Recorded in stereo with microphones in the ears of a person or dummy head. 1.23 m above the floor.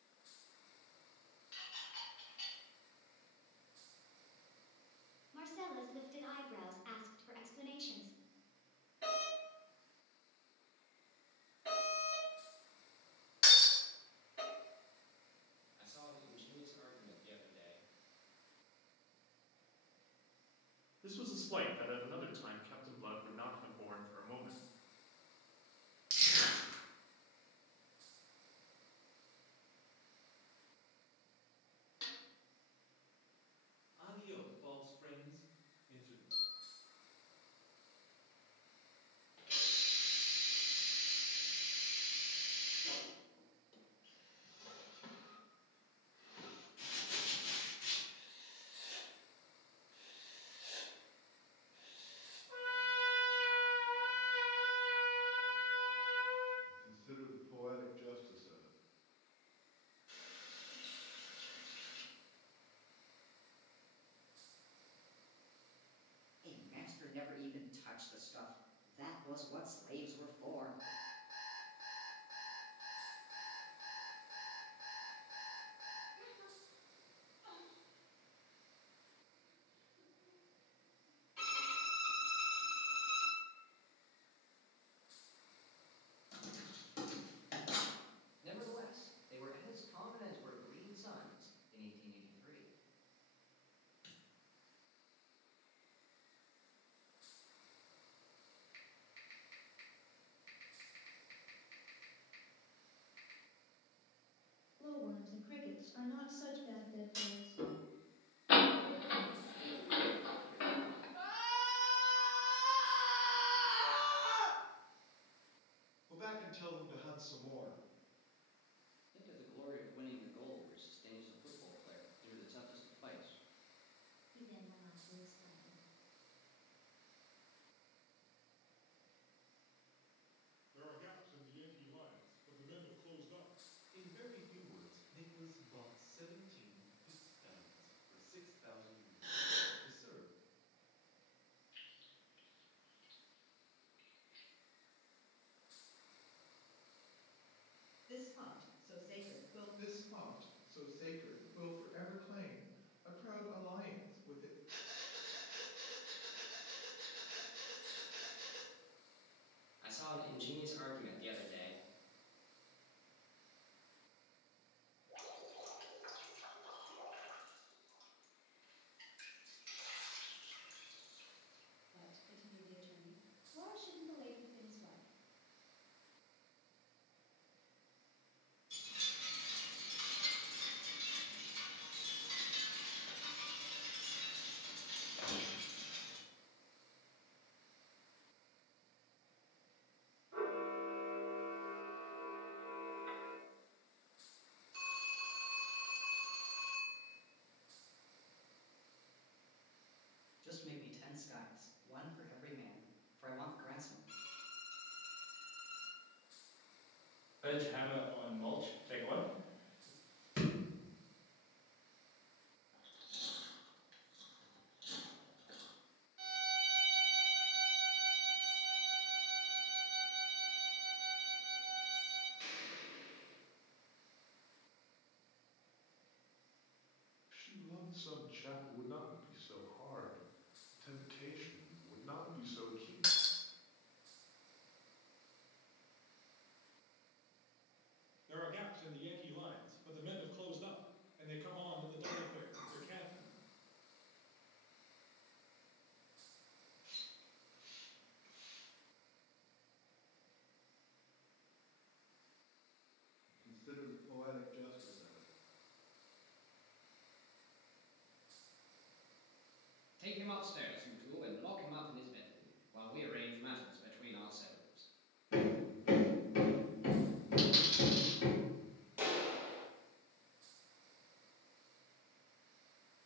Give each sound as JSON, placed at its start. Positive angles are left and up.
{"t": 1.5, "sound": "dishes clattering", "side_deg": 75, "distance_m": 0.8}
{"t": 5.3, "sound": "a woman speaking", "side_deg": 5, "distance_m": 0.6}
{"t": 9.0, "sound": "a doorbell", "side_deg": -45, "distance_m": 1.2}
{"t": 13.4, "sound": "breaking glass", "side_deg": 65, "distance_m": 1.0}
{"t": 15.8, "sound": "a man speaking", "side_deg": -5, "distance_m": 1.3}
{"t": 21.0, "sound": "a man speaking", "side_deg": -15, "distance_m": 0.5}
{"t": 26.1, "sound": "crushing", "side_deg": -55, "distance_m": 1.0}
{"t": 32.0, "sound": "a snare drum", "side_deg": 25, "distance_m": 0.9}
{"t": 34.0, "sound": "a man speaking", "side_deg": 65, "distance_m": 0.8}
{"t": 36.3, "sound": "a bell", "side_deg": 15, "distance_m": 0.8}
{"t": 39.4, "sound": "a hiss", "side_deg": 40, "distance_m": 0.9}
{"t": 43.4, "sound": "a drawer", "side_deg": 25, "distance_m": 0.9}
{"t": 46.8, "sound": "crumpling", "side_deg": 75, "distance_m": 0.7}
{"t": 48.1, "sound": "writing", "side_deg": -5, "distance_m": 0.5}
{"t": 52.5, "sound": "a trumpet", "side_deg": -25, "distance_m": 0.8}
{"t": 56.7, "sound": "a man speaking", "side_deg": -5, "distance_m": 1.3}
{"t": 60.1, "sound": "a running tap", "side_deg": 70, "distance_m": 1.1}
{"t": 66.4, "sound": "a man speaking", "side_deg": -40, "distance_m": 0.5}
{"t": 70.8, "sound": "an alarm clock", "side_deg": -20, "distance_m": 1.0}
{"t": 76.2, "sound": "a gasp", "side_deg": -55, "distance_m": 0.7}
{"t": 81.4, "sound": "a violin", "side_deg": -10, "distance_m": 1.5}
{"t": 86.3, "sound": "writing", "side_deg": 65, "distance_m": 1.0}
{"t": 88.4, "sound": "a man speaking", "side_deg": -5, "distance_m": 1.3}
{"t": 94.0, "sound": "a dropped coin", "side_deg": 15, "distance_m": 1.0}
{"t": 98.7, "sound": "typing on a keyboard", "side_deg": -70, "distance_m": 0.9}
{"t": 104.8, "sound": "a woman speaking", "side_deg": 25, "distance_m": 1.0}
{"t": 107.1, "sound": "a clunk", "side_deg": -15, "distance_m": 1.4}
{"t": 108.5, "sound": "a door slam", "side_deg": 70, "distance_m": 0.6}
{"t": 111.1, "sound": "a shout", "side_deg": -55, "distance_m": 0.5}
{"t": 116.1, "sound": "a man speaking", "side_deg": -15, "distance_m": 1.3}
{"t": 119.1, "sound": "a man speaking", "side_deg": 25, "distance_m": 0.5}
{"t": 124.3, "sound": "a woman speaking", "side_deg": 85, "distance_m": 1.0}
{"t": 130.7, "sound": "a man speaking", "side_deg": -70, "distance_m": 1.0}
{"t": 133.9, "sound": "a man speaking", "side_deg": -15, "distance_m": 1.1}
{"t": 139.2, "sound": "a gasp", "side_deg": -35, "distance_m": 0.5}
{"t": 141.7, "sound": "keys jangling", "side_deg": 20, "distance_m": 1.0}
{"t": 148.1, "sound": "a woman speaking", "side_deg": 75, "distance_m": 1.2}
{"t": 149.8, "sound": "a woman speaking", "side_deg": 65, "distance_m": 0.9}
{"t": 154.7, "sound": "breathing", "side_deg": -55, "distance_m": 0.7}
{"t": 159.8, "sound": "a man speaking", "side_deg": 80, "distance_m": 1.1}
{"t": 165.1, "sound": "dripping", "side_deg": -55, "distance_m": 1.0}
{"t": 171.9, "sound": "a woman speaking", "side_deg": -30, "distance_m": 1.0}
{"t": 178.7, "sound": "a chime", "side_deg": -30, "distance_m": 1.1}
{"t": 185.2, "sound": "a gunshot", "side_deg": 65, "distance_m": 0.5}
{"t": 190.3, "sound": "a camera shutter", "side_deg": -65, "distance_m": 0.8}
{"t": 194.7, "sound": "a phone ringing", "side_deg": -70, "distance_m": 0.6}
{"t": 200.4, "sound": "a man speaking", "side_deg": 5, "distance_m": 0.9}
{"t": 204.1, "sound": "a violin", "side_deg": 45, "distance_m": 0.8}
{"t": 207.4, "sound": "hammering", "side_deg": -5, "distance_m": 1.3}
{"t": 212.7, "sound": "chewing", "side_deg": -55, "distance_m": 0.9}
{"t": 216.2, "sound": "a violin", "side_deg": -75, "distance_m": 0.5}
{"t": 222.4, "sound": "an explosion", "side_deg": -60, "distance_m": 1.2}
{"t": 227.3, "sound": "a man speaking", "side_deg": 5, "distance_m": 0.6}
{"t": 233.0, "sound": "breaking glass", "side_deg": -5, "distance_m": 0.5}
{"t": 238.3, "sound": "a man speaking", "side_deg": -45, "distance_m": 0.7}
{"t": 242.0, "sound": "a cough", "side_deg": -35, "distance_m": 0.8}
{"t": 246.8, "sound": "a splash", "side_deg": -50, "distance_m": 0.7}
{"t": 253.3, "sound": "a man speaking", "side_deg": 65, "distance_m": 0.6}
{"t": 260.0, "sound": "a man speaking", "side_deg": -60, "distance_m": 0.7}
{"t": 265.3, "sound": "hammering", "side_deg": 75, "distance_m": 0.8}
{"t": 267.4, "sound": "a dropped coin", "side_deg": -55, "distance_m": 1.0}
{"t": 269.0, "sound": "a clap", "side_deg": -10, "distance_m": 0.7}